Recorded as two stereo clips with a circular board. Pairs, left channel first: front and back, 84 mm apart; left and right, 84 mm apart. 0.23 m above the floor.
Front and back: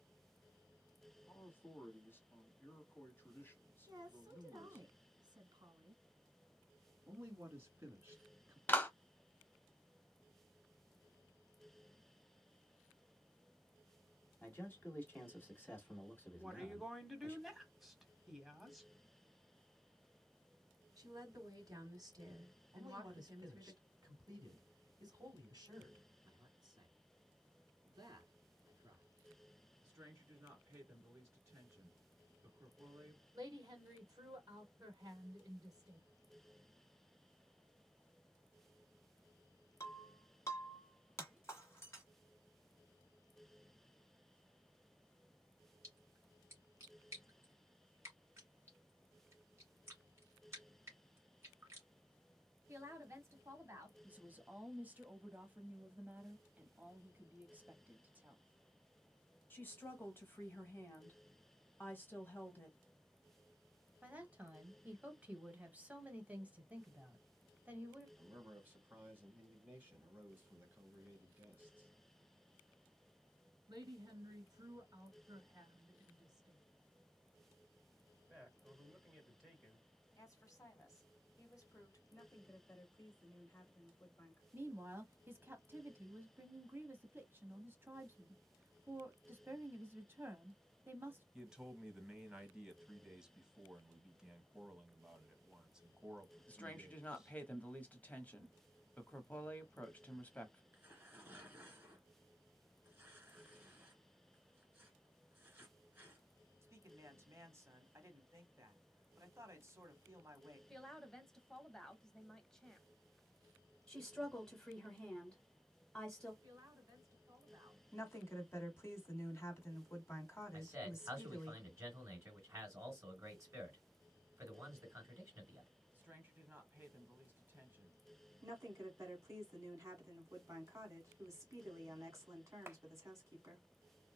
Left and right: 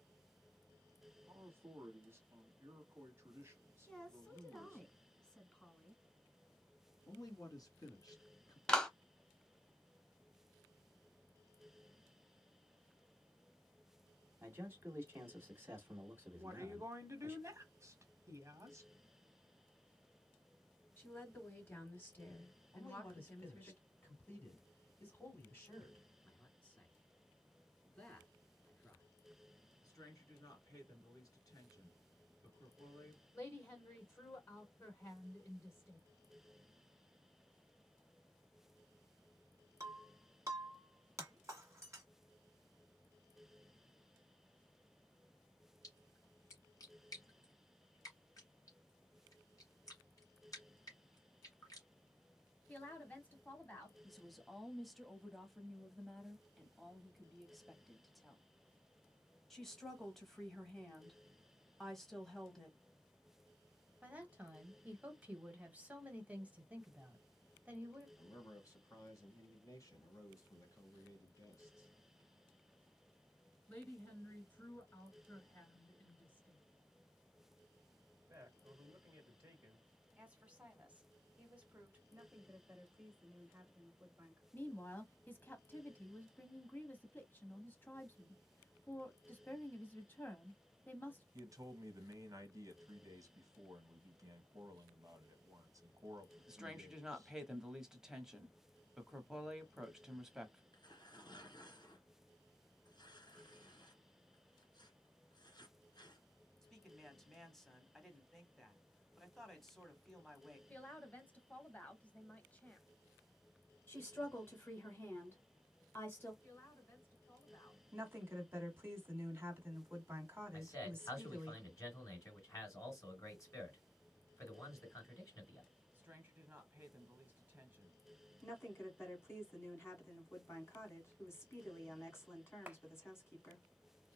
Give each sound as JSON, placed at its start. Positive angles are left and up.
{"t": 1.3, "sound": "a man speaking", "azimuth_deg": -50, "distance_m": 1.2}
{"t": 3.9, "sound": "a woman speaking", "azimuth_deg": 165, "distance_m": 2.0}
{"t": 7.1, "sound": "a man speaking", "azimuth_deg": 125, "distance_m": 3.0}
{"t": 8.7, "sound": "a clap", "azimuth_deg": 25, "distance_m": 0.8}
{"t": 14.4, "sound": "a man speaking", "azimuth_deg": -45, "distance_m": 1.8}
{"t": 16.4, "sound": "a woman speaking", "azimuth_deg": -90, "distance_m": 1.1}
{"t": 21.0, "sound": "a woman speaking", "azimuth_deg": 150, "distance_m": 2.5}
{"t": 22.7, "sound": "a man speaking", "azimuth_deg": 150, "distance_m": 3.0}
{"t": 26.2, "sound": "a man speaking", "azimuth_deg": 160, "distance_m": 2.5}
{"t": 29.8, "sound": "a woman speaking", "azimuth_deg": 135, "distance_m": 2.5}
{"t": 33.3, "sound": "a woman speaking", "azimuth_deg": 145, "distance_m": 2.5}
{"t": 39.8, "sound": "breaking glass", "azimuth_deg": -50, "distance_m": 1.4}
{"t": 45.8, "sound": "a splash", "azimuth_deg": 130, "distance_m": 2.0}
{"t": 52.7, "sound": "a woman speaking", "azimuth_deg": 150, "distance_m": 1.6}
{"t": 54.0, "sound": "a woman speaking", "azimuth_deg": 180, "distance_m": 1.0}
{"t": 59.5, "sound": "a woman speaking", "azimuth_deg": 10, "distance_m": 1.4}
{"t": 64.0, "sound": "a woman speaking", "azimuth_deg": -135, "distance_m": 1.5}
{"t": 68.2, "sound": "a man speaking", "azimuth_deg": 120, "distance_m": 2.0}
{"t": 73.7, "sound": "a woman speaking", "azimuth_deg": 155, "distance_m": 3.0}
{"t": 78.3, "sound": "a man speaking", "azimuth_deg": -90, "distance_m": 1.6}
{"t": 80.2, "sound": "a woman speaking", "azimuth_deg": -25, "distance_m": 1.8}
{"t": 82.1, "sound": "a woman speaking", "azimuth_deg": -60, "distance_m": 1.9}
{"t": 84.5, "sound": "a woman speaking", "azimuth_deg": 140, "distance_m": 1.1}
{"t": 91.3, "sound": "a man speaking", "azimuth_deg": -100, "distance_m": 1.4}
{"t": 96.5, "sound": "a woman speaking", "azimuth_deg": -20, "distance_m": 1.0}
{"t": 100.7, "sound": "tearing paper", "azimuth_deg": 115, "distance_m": 1.6}
{"t": 106.6, "sound": "a man speaking", "azimuth_deg": 170, "distance_m": 1.4}
{"t": 110.7, "sound": "a woman speaking", "azimuth_deg": 70, "distance_m": 0.9}
{"t": 113.9, "sound": "a woman speaking", "azimuth_deg": 75, "distance_m": 1.1}
{"t": 116.4, "sound": "a woman speaking", "azimuth_deg": 150, "distance_m": 2.5}
{"t": 117.9, "sound": "a woman speaking", "azimuth_deg": -40, "distance_m": 1.8}
{"t": 120.5, "sound": "a man speaking", "azimuth_deg": 135, "distance_m": 2.5}
{"t": 125.9, "sound": "a woman speaking", "azimuth_deg": -135, "distance_m": 1.5}
{"t": 128.4, "sound": "a woman speaking", "azimuth_deg": 140, "distance_m": 1.9}
{"t": 132.7, "sound": "a clap", "azimuth_deg": -145, "distance_m": 0.8}